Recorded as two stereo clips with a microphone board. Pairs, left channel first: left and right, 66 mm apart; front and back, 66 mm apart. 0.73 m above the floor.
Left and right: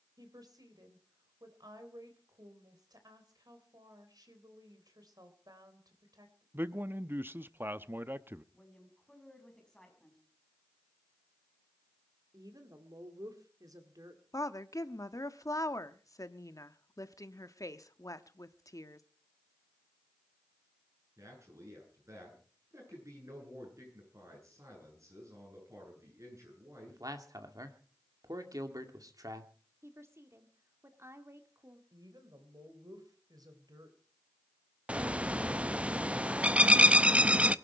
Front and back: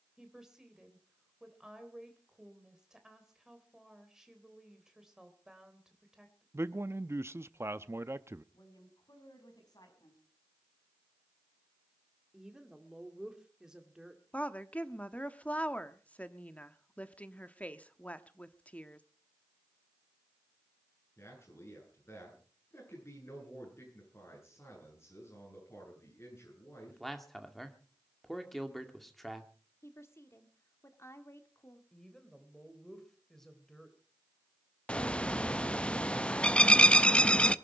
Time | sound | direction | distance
0.2 | a woman speaking | 100° right | 3.5 m
6.5 | a man speaking | 135° right | 0.7 m
8.5 | a woman speaking | 10° left | 5.5 m
12.3 | a woman speaking | 100° right | 2.5 m
14.3 | a woman speaking | 65° left | 1.0 m
21.2 | a man speaking | 50° right | 9.5 m
26.9 | a man speaking | 85° right | 2 m
29.8 | a woman speaking | 45° right | 1.9 m
31.9 | a woman speaking | 85° right | 3 m
34.9 | a bird | 45° right | 0.5 m